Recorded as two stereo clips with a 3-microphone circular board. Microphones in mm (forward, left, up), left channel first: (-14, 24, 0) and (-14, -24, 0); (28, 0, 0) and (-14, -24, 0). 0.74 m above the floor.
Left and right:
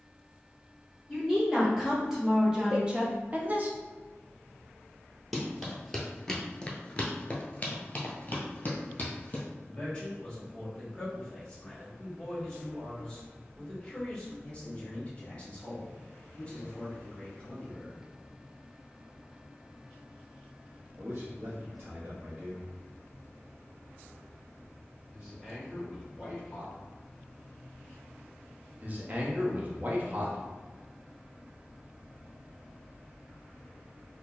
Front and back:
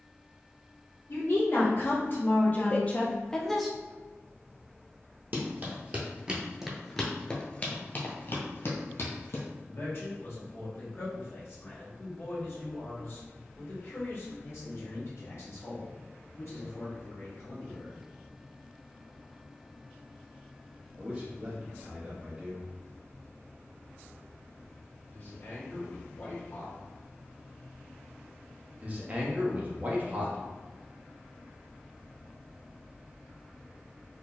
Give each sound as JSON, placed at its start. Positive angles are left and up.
{"t": 1.1, "sound": "a woman speaking", "azimuth_deg": -5, "distance_m": 1.6}
{"t": 2.7, "sound": "a pop", "azimuth_deg": -5, "distance_m": 1.9}
{"t": 5.3, "sound": "running footsteps", "azimuth_deg": 180, "distance_m": 1.1}
{"t": 9.6, "sound": "a man speaking", "azimuth_deg": 20, "distance_m": 1.3}
{"t": 14.4, "sound": "a man speaking", "azimuth_deg": 30, "distance_m": 1.2}
{"t": 21.0, "sound": "a man speaking", "azimuth_deg": -105, "distance_m": 0.7}
{"t": 25.1, "sound": "a man speaking", "azimuth_deg": -25, "distance_m": 1.7}
{"t": 28.8, "sound": "a man speaking", "azimuth_deg": -120, "distance_m": 0.8}